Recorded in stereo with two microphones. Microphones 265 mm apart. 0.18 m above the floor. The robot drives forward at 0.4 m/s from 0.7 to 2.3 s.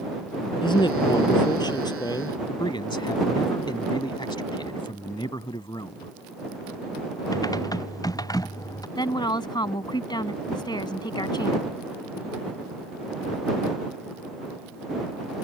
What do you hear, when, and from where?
0.6 s a man speaking: 15° left (ahead or behind)
2.5 s a man speaking: 15° left (ahead or behind)
7.3 s typing on a keyboard: 15° left (ahead or behind)
9.0 s a woman speaking: 15° left (ahead or behind)